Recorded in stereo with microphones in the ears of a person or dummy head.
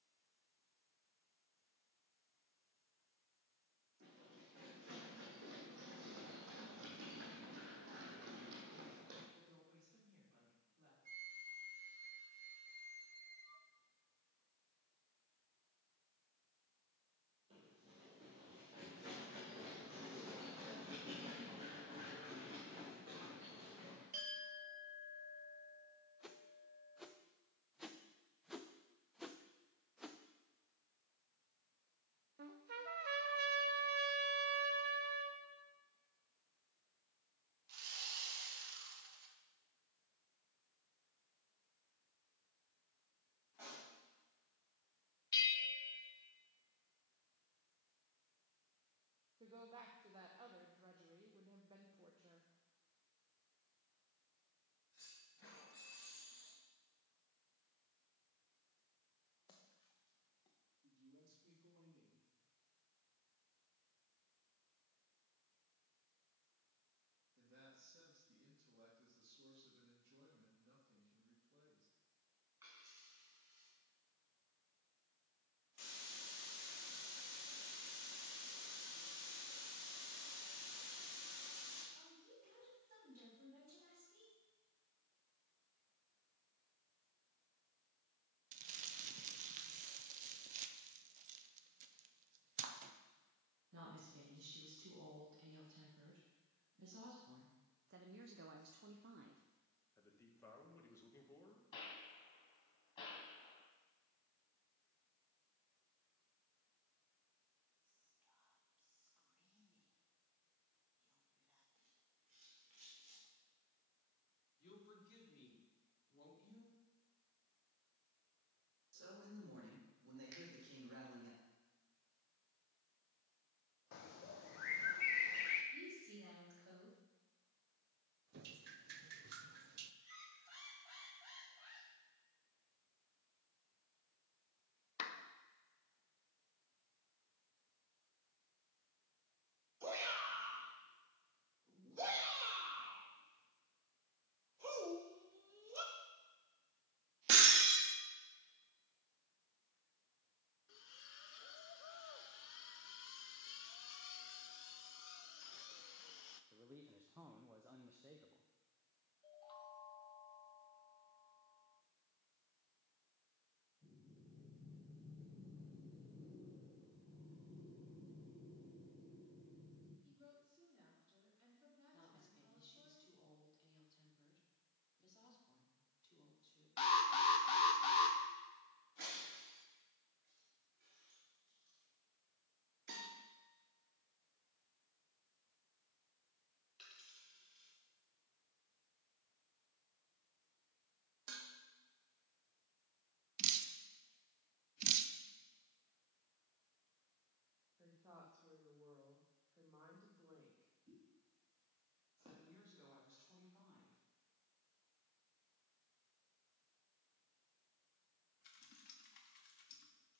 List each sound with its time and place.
4.0 s running footsteps: 50° right (ahead or behind), 4.5 m; by 9.2 s 40° right (ahead or behind), 3.5 m
9.3 s a woman speaking: 55° right (ahead or behind), 4 m
11.1 s a flute: 40° right (ahead or behind), 1.1 m
17.5 s running footsteps: 30° right (ahead or behind), 3.5 m
24.1 s a clink: 45° right (ahead or behind), 1.6 m
26.2 s a whoosh: 5° right (ahead or behind), 0.5 m
32.4 s a trumpet: 55° right (ahead or behind), 0.7 m
37.7 s sawing: 50° right (ahead or behind), 1.2 m
43.6 s a pop: 10° right (ahead or behind), 6 m
45.3 s a bell: 20° left (ahead or behind), 0.7 m
49.4 s a woman speaking: 30° right (ahead or behind), 1.0 m
55.0 s a clunk: 10° left (ahead or behind), 4 m
59.5 s a splash: 25° left (ahead or behind), 1.3 m
60.8 s a man speaking: 85° right, 3 m
67.4 s a man speaking: 55° right (ahead or behind), 2.5 m
72.6 s a dropped coin: 15° right (ahead or behind), 5 m
75.8 s a hiss: 45° left (ahead or behind), 2 m
82.0 s a woman speaking: 50° right (ahead or behind), 5.5 m
88.5 s crumpling: 45° right (ahead or behind), 0.8 m
93.7 s a woman speaking: 80° right, 1.8 m
97.9 s a woman speaking: 60° right (ahead or behind), 0.8 m
100.0 s a man speaking: 15° left (ahead or behind), 2.0 m
101.7 s a gunshot: 35° left (ahead or behind), 2.5 m
107.8 s whispering: 10° right (ahead or behind), 1.8 m
111.8 s a rattle: 45° right (ahead or behind), 3.5 m
114.6 s a woman speaking: 55° left (ahead or behind), 3.5 m
118.9 s a man speaking: 75° right (ahead or behind), 3 m
120.3 s a finger snap: 65° right (ahead or behind), 3 m
123.9 s a bird: 50° left (ahead or behind), 0.9 m
125.7 s a woman speaking: 60° right (ahead or behind), 3.5 m
128.3 s dripping: 55° right (ahead or behind), 0.6 m
130.0 s a squeak: 15° right (ahead or behind), 6 m
135.0 s a clap: 45° left (ahead or behind), 0.8 m
139.8 s a shout: 15° right (ahead or behind), 2.5 m
147.3 s breaking glass: 60° right (ahead or behind), 1.4 m
150.7 s a splash: 75° left (ahead or behind), 0.6 m
156.5 s a man speaking: 15° right (ahead or behind), 0.7 m
159.2 s a chime: 20° left (ahead or behind), 0.5 m
163.8 s breathing: 25° left (ahead or behind), 3 m
170.0 s a woman speaking: 15° right (ahead or behind), 4.5 m
171.9 s a woman speaking: 25° left (ahead or behind), 3.5 m
176.8 s an alarm: 40° left (ahead or behind), 1.4 m
179.0 s breaking glass: 55° right (ahead or behind), 4.5 m
182.9 s a guitar: 60° right (ahead or behind), 1.7 m
186.8 s a dropped coin: 5° left (ahead or behind), 4.5 m
191.3 s dishes clattering: 55° right (ahead or behind), 1.1 m
193.4 s dripping: 40° right (ahead or behind), 0.6 m
197.8 s a woman speaking: 20° right (ahead or behind), 2.5 m
200.9 s a pop: 30° right (ahead or behind), 3 m
202.2 s a woman speaking: 15° right (ahead or behind), 5.5 m
208.4 s typing on a keyboard: 60° left (ahead or behind), 1.4 m